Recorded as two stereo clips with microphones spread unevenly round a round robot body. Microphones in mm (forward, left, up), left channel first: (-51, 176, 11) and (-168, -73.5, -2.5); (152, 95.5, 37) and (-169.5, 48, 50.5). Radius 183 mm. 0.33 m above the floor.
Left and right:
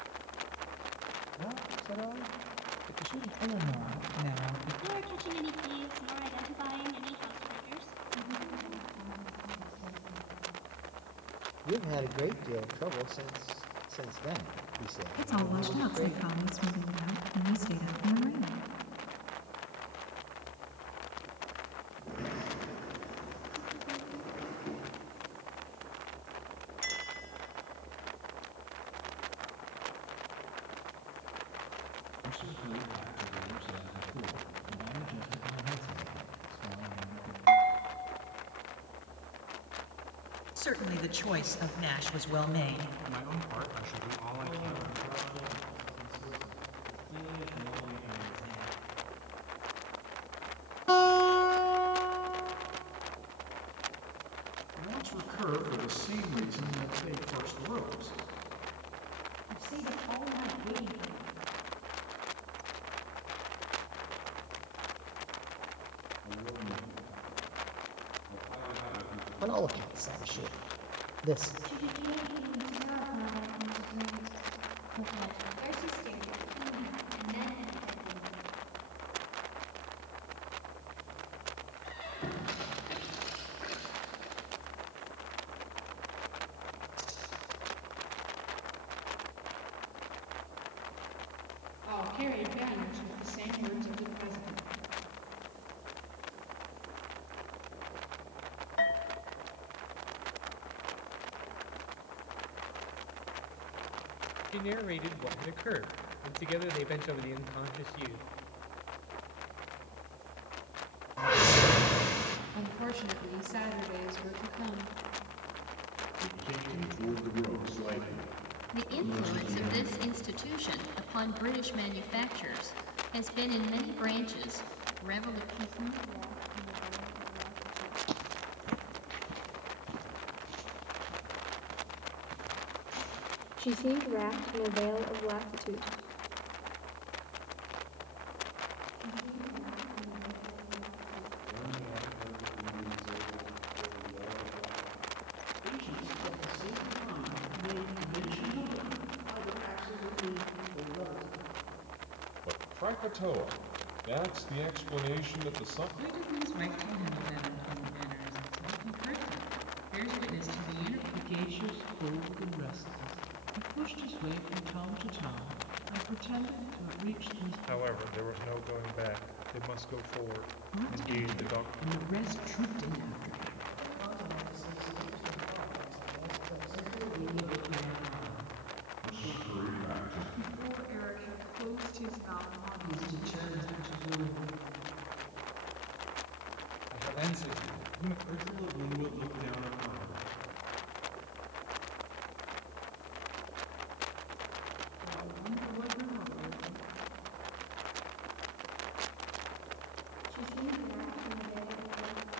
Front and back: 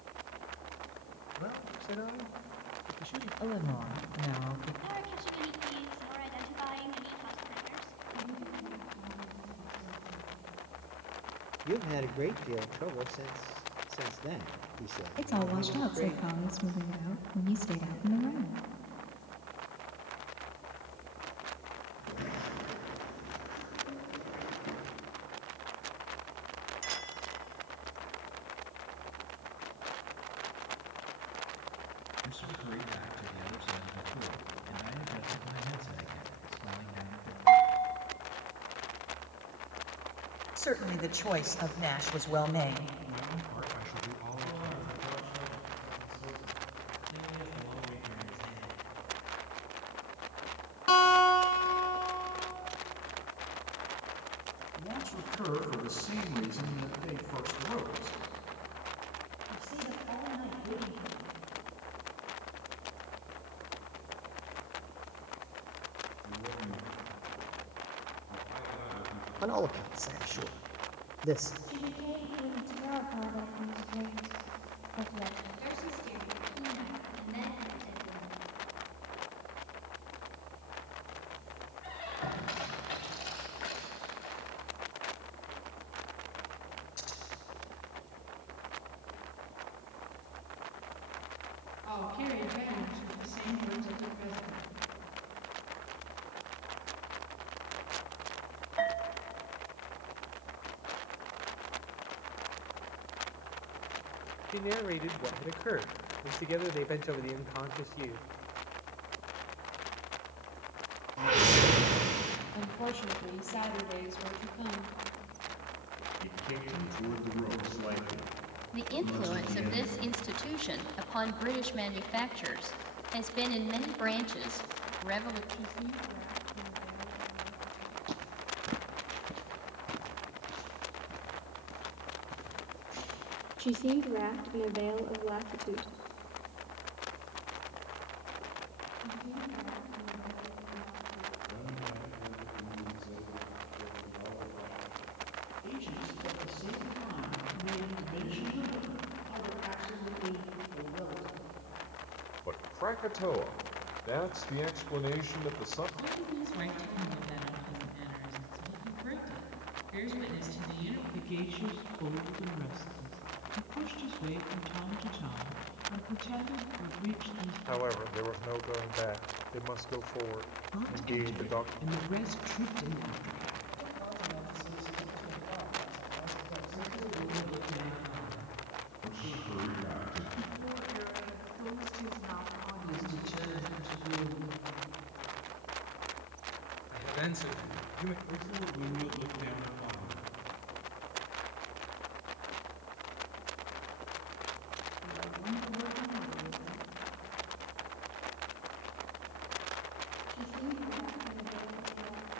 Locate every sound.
1.4 s a man speaking: 20° right, 1.7 m; by 3.3 s 135° left, 1.7 m
3.4 s a woman speaking: 60° right, 1.4 m
4.8 s a woman speaking: straight behind, 3 m
8.1 s a woman speaking: 90° right, 8 m
11.7 s a man speaking: 140° right, 0.8 m
15.2 s a woman speaking: 80° left, 3 m
22.0 s a sliding door: 20° right, 8 m
26.8 s a clink: 165° right, 2.5 m
32.2 s a man speaking: 45° right, 2 m
37.5 s a bell: 165° right, 1.5 m
40.6 s a man speaking: 90° left, 2 m
43.1 s a man speaking: 115° right, 2.5 m
44.4 s a man speaking: 35° right, 4 m
50.9 s a guitar: 20° right, 2 m
54.8 s a man speaking: 70° right, 3.5 m
59.5 s a woman speaking: 125° right, 3 m
66.2 s a man speaking: 45° right, 4 m
69.4 s a man speaking: 100° right, 0.9 m
71.6 s a woman speaking: 70° right, 2 m
75.6 s a woman speaking: 130° right, 6.5 m
81.8 s a squeak: 20° right, 5 m
87.0 s scissors: 30° right, 4 m
91.8 s a woman speaking: 125° right, 6 m
98.8 s a bell: 105° left, 1.1 m
104.5 s a man speaking: 80° left, 1.0 m
111.2 s a whoosh: 140° left, 1.6 m
112.5 s a woman speaking: 60° right, 2 m
116.2 s a man speaking: 30° right, 5.5 m
118.7 s a woman speaking: 95° left, 2 m
125.5 s a woman speaking: 45° right, 2 m
128.1 s footsteps: 130° right, 0.6 m; by 133.1 s 90° right, 6 m
133.6 s a woman speaking: 145° left, 1.0 m
139.0 s a woman speaking: 130° right, 6.5 m
141.4 s a man speaking: 45° right, 8 m
145.6 s a man speaking: 65° right, 8.5 m
152.4 s a man speaking: 65° right, 1.2 m
156.0 s a woman speaking: 155° right, 6 m
161.1 s a woman speaking: 80° right, 3 m
167.7 s a man speaking: 80° left, 1.1 m
170.7 s a woman speaking: 40° left, 2.5 m
173.7 s a man speaking: 145° right, 8.5 m
176.7 s a man speaking: 125° right, 7 m
179.0 s a man speaking: 90° right, 6 m
180.4 s a woman speaking: 125° right, 4 m
182.8 s a woman speaking: 70° right, 9 m
186.9 s a man speaking: straight ahead, 1.8 m
188.2 s a man speaking: 55° right, 3.5 m
195.0 s a woman speaking: 80° right, 5 m
200.3 s a woman speaking: 130° right, 5.5 m